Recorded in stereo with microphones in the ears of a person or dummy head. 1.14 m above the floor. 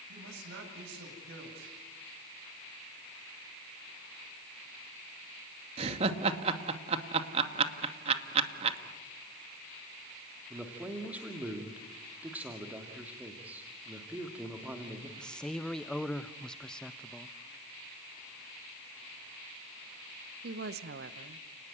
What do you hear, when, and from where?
0.1 s a man speaking: 65° right (ahead or behind), 8 m
5.8 s laughter: 35° right (ahead or behind), 2 m
10.5 s a man speaking: 5° right (ahead or behind), 2.5 m
15.2 s a man speaking: 5° left (ahead or behind), 0.7 m
20.4 s a woman speaking: 55° right (ahead or behind), 1.0 m